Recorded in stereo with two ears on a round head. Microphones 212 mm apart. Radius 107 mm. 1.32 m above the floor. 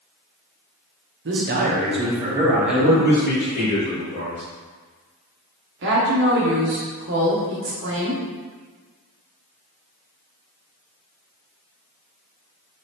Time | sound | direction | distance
1.2 | a man speaking | 50° right (ahead or behind) | 0.8 m
2.8 | a man speaking | 80° left | 1.9 m
5.8 | a woman speaking | 50° right (ahead or behind) | 0.8 m